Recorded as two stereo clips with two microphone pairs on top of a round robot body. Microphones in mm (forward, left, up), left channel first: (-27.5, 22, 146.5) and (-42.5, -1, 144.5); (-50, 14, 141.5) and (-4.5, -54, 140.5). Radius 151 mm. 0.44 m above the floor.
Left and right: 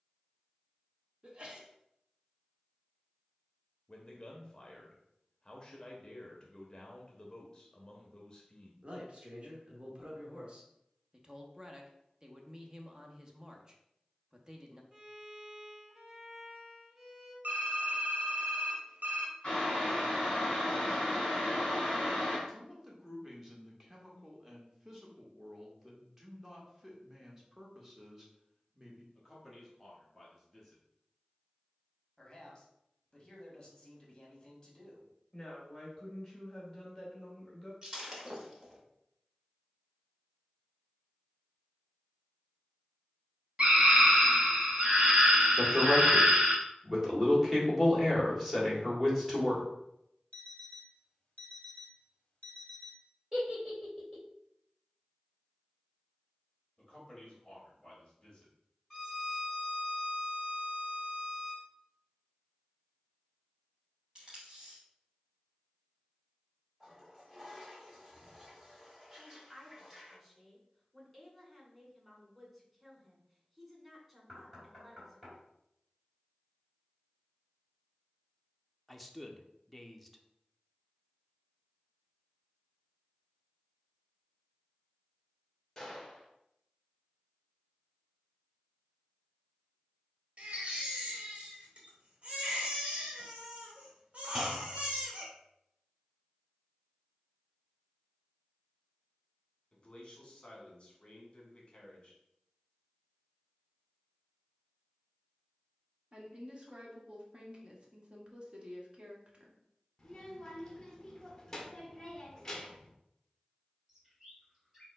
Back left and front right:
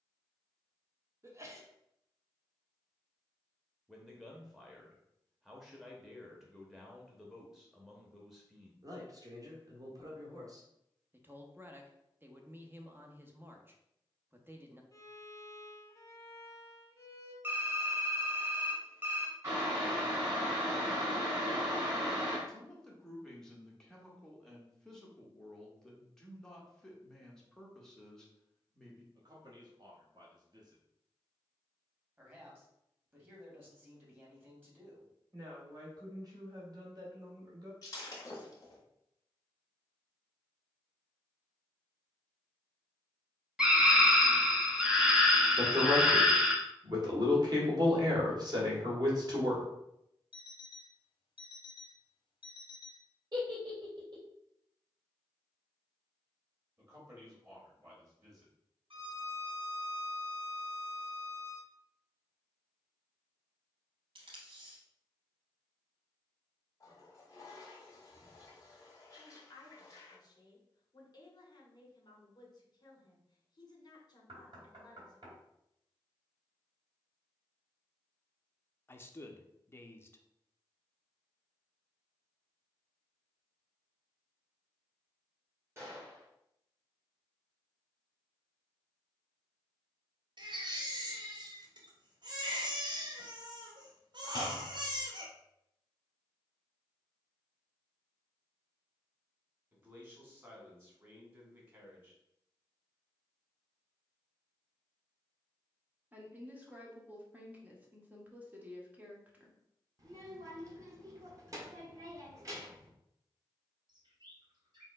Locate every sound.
1.2 s a sneeze: 95° right, 1.2 m
3.9 s a man speaking: 25° left, 1.0 m
8.8 s a man speaking: 85° right, 1.2 m
11.1 s a man speaking: 95° right, 0.9 m
14.9 s a violin: 170° left, 1.1 m
17.4 s typing on a keyboard: 125° right, 0.7 m
19.4 s boiling: 5° right, 1.9 m
22.5 s a man speaking: 160° right, 1.4 m
29.1 s a man speaking: 45° right, 1.2 m
32.2 s a man speaking: straight ahead, 1.8 m
35.3 s a woman speaking: 25° right, 2.5 m
37.8 s breaking glass: 170° left, 1.4 m
43.6 s a scream: 135° right, 1.3 m
45.6 s a man speaking: 40° right, 1.9 m
50.3 s an alarm clock: 110° left, 0.6 m
53.3 s a giggle: 30° right, 2 m
56.8 s a man speaking: 15° right, 2 m
58.9 s a violin: 40° right, 2.5 m
64.2 s tape being pulled: 55° right, 0.6 m
66.8 s a toilet flushing: 170° left, 1.7 m
69.2 s a woman speaking: 155° left, 1.9 m
74.3 s knocking: 40° right, 2.5 m
78.9 s a man speaking: 155° left, 0.7 m
85.8 s a gunshot: 20° right, 1.7 m
90.4 s a baby crying: 80° right, 1.2 m
94.3 s a clunk: 160° left, 1.6 m
99.7 s a man speaking: 5° left, 1.7 m
106.1 s a woman speaking: 115° right, 1.4 m
110.0 s a child speaking: 20° right, 1.2 m
113.9 s a bird: 45° right, 2 m